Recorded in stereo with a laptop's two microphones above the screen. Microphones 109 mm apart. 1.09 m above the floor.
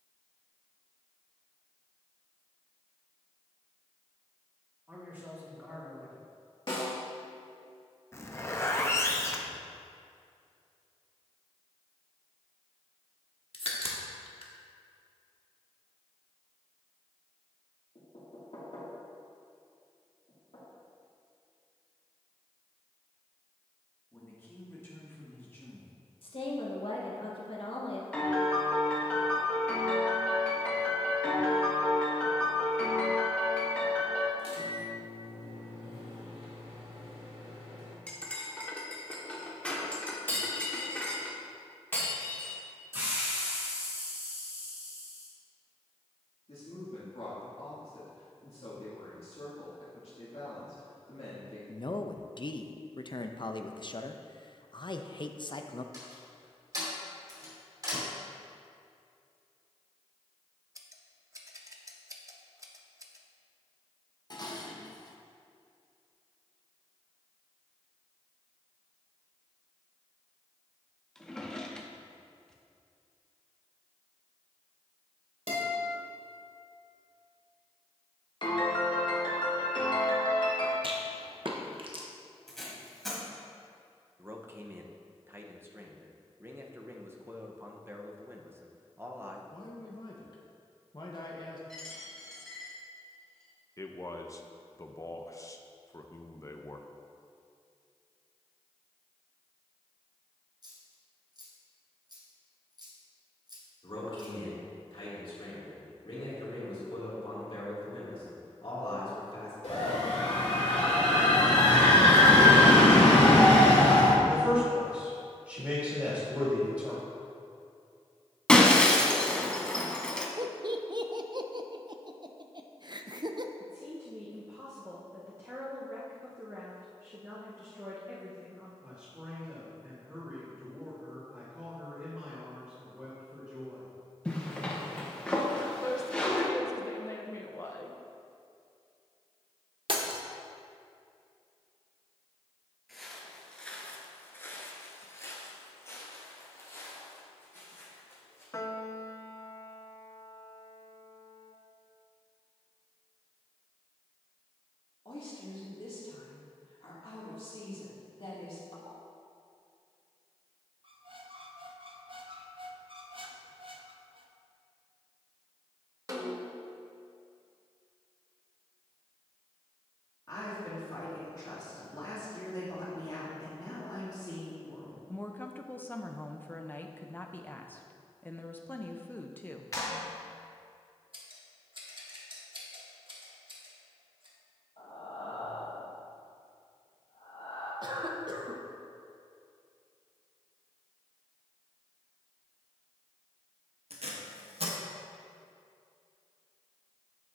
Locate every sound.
4.9 s a man speaking: 15° right (ahead or behind), 1.5 m
6.7 s a snare drum: 50° left (ahead or behind), 2 m
8.1 s a zipper: 25° left (ahead or behind), 0.8 m
13.5 s a crack: 60° left (ahead or behind), 1.2 m
17.9 s knocking: 70° left (ahead or behind), 2.5 m
24.1 s a man speaking: 20° left (ahead or behind), 2.0 m
26.2 s a woman speaking: 55° left (ahead or behind), 1.2 m
28.1 s a piano: 15° left (ahead or behind), 1.1 m
34.4 s a microwave: 60° right (ahead or behind), 2 m
38.1 s cutlery clinking: 10° left (ahead or behind), 1.6 m
40.3 s breaking glass: 20° left (ahead or behind), 1.7 m
42.9 s a hiss: 25° right (ahead or behind), 2.5 m
46.5 s a woman speaking: 60° left (ahead or behind), 2.5 m
51.7 s a man speaking: 45° left (ahead or behind), 0.6 m
55.9 s a door slam: 35° right (ahead or behind), 3 m
60.8 s scissors: 30° right (ahead or behind), 0.6 m
64.3 s dishes clattering: 40° left (ahead or behind), 0.6 m
71.2 s a drawer: 5° left (ahead or behind), 0.6 m
75.5 s a guitar: 75° right (ahead or behind), 1.9 m
78.4 s a piano: 45° left (ahead or behind), 1.5 m
80.8 s a rattle: 55° right (ahead or behind), 1.0 m
82.5 s tape being pulled: 5° left (ahead or behind), 1.9 m
84.2 s a man speaking: 20° right (ahead or behind), 0.9 m
89.5 s a man speaking: 40° left (ahead or behind), 1.0 m
91.7 s a dropped coin: 5° left (ahead or behind), 1.8 m
93.8 s a man speaking: 30° left (ahead or behind), 0.7 m
100.6 s a dropped coin: 40° right (ahead or behind), 1.4 m
103.8 s a man speaking: 55° left (ahead or behind), 2.5 m
109.6 s a scream: 75° left (ahead or behind), 3 m
114.2 s a man speaking: 15° right (ahead or behind), 2 m
118.5 s breaking glass: 10° left (ahead or behind), 1.0 m
120.4 s laughter: 45° right (ahead or behind), 0.5 m
123.6 s a woman speaking: 25° right (ahead or behind), 1.0 m
128.8 s a man speaking: 25° right (ahead or behind), 1.7 m
134.2 s a zipper: 10° left (ahead or behind), 1.0 m
135.6 s a woman speaking: 25° left (ahead or behind), 0.7 m
139.9 s breaking glass: 50° right (ahead or behind), 0.9 m
142.9 s footsteps: centre (ahead or behind), 1.4 m; by 148.4 s 20° left (ahead or behind), 3.5 m
148.5 s a piano: 30° left (ahead or behind), 0.5 m
155.1 s a woman speaking: 55° left (ahead or behind), 2.5 m
158.8 s a pop: 70° right (ahead or behind), 2.5 m
160.8 s a squeak: 55° right (ahead or behind), 0.6 m
166.1 s a snare drum: 30° right (ahead or behind), 0.8 m
170.3 s a woman speaking: 35° left (ahead or behind), 2 m
175.1 s a woman speaking: 15° left (ahead or behind), 0.7 m
179.7 s a clap: 30° left (ahead or behind), 1.4 m
181.1 s scissors: 50° right (ahead or behind), 1.1 m
184.8 s breathing: 65° left (ahead or behind), 1.4 m
187.8 s a cough: 45° right (ahead or behind), 1.0 m
193.9 s tape being pulled: 65° right (ahead or behind), 1.1 m